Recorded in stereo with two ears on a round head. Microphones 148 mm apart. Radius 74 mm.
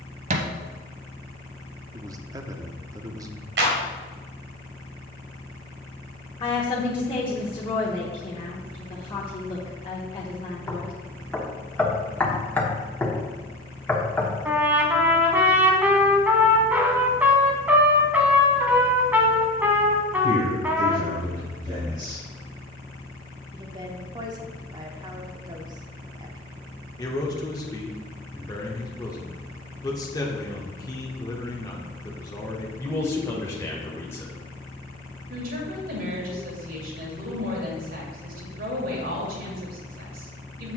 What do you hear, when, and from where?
0.3 s a thud: 45° right (ahead or behind), 0.8 m
1.9 s a man speaking: 20° right (ahead or behind), 0.6 m
3.6 s a clap: 75° right (ahead or behind), 2.5 m
6.4 s a woman speaking: 30° left (ahead or behind), 1.1 m
10.7 s knocking: 10° left (ahead or behind), 1.1 m
14.4 s a trumpet: 10° right (ahead or behind), 1.0 m
20.2 s a man speaking: 25° right (ahead or behind), 2 m
23.5 s a woman speaking: 25° right (ahead or behind), 1.0 m
27.0 s a man speaking: 25° left (ahead or behind), 1.4 m
32.8 s a man speaking: 15° left (ahead or behind), 1.9 m
35.3 s a woman speaking: 55° right (ahead or behind), 2 m